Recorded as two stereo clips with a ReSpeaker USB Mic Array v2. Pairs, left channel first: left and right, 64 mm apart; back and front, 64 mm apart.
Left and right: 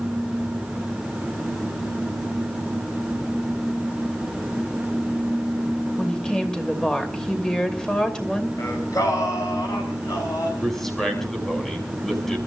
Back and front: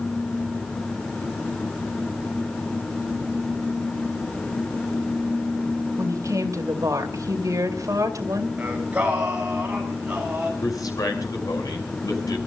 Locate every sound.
6.0 s a woman speaking: 10° left, 2.5 m
8.6 s singing: 65° left, 5.5 m
10.6 s a man speaking: 175° left, 5 m